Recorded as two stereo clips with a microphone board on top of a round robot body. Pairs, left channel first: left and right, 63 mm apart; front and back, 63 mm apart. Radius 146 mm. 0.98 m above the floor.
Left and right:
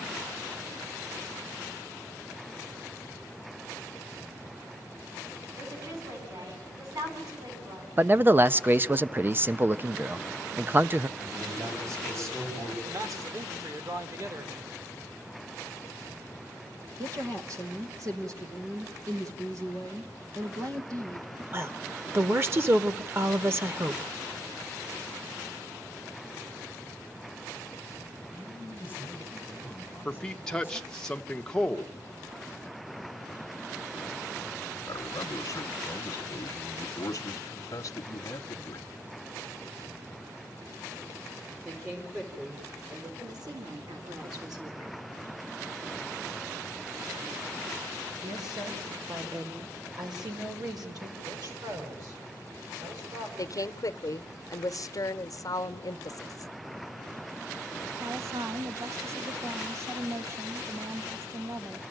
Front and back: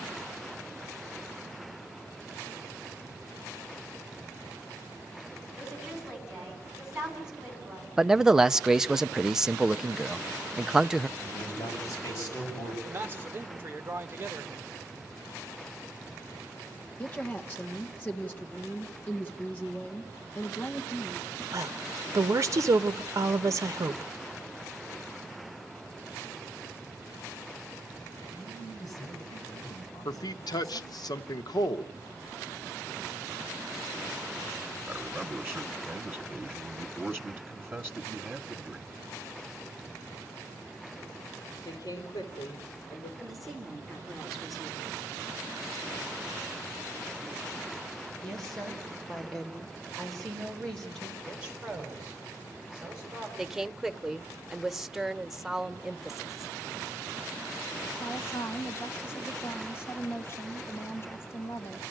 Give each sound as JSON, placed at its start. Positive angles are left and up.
{"t": 5.6, "sound": "a woman speaking", "azimuth_deg": -100, "distance_m": 8.0}
{"t": 8.0, "sound": "a man speaking", "azimuth_deg": -105, "distance_m": 0.6}
{"t": 11.2, "sound": "a man speaking", "azimuth_deg": -45, "distance_m": 7.5}
{"t": 12.8, "sound": "a man speaking", "azimuth_deg": -125, "distance_m": 1.7}
{"t": 17.0, "sound": "a woman speaking", "azimuth_deg": -60, "distance_m": 2.5}
{"t": 21.5, "sound": "a woman speaking", "azimuth_deg": -140, "distance_m": 1.1}
{"t": 28.3, "sound": "a man speaking", "azimuth_deg": -30, "distance_m": 10.0}
{"t": 30.1, "sound": "a man speaking", "azimuth_deg": 10, "distance_m": 1.0}
{"t": 34.9, "sound": "a man speaking", "azimuth_deg": 115, "distance_m": 1.1}
{"t": 41.6, "sound": "a woman speaking", "azimuth_deg": -35, "distance_m": 4.0}
{"t": 43.2, "sound": "a woman speaking", "azimuth_deg": -90, "distance_m": 4.5}
{"t": 48.2, "sound": "a woman speaking", "azimuth_deg": -80, "distance_m": 4.0}
{"t": 51.2, "sound": "a woman speaking", "azimuth_deg": -105, "distance_m": 5.5}
{"t": 53.4, "sound": "a woman speaking", "azimuth_deg": 95, "distance_m": 1.1}
{"t": 58.0, "sound": "a woman speaking", "azimuth_deg": -50, "distance_m": 1.5}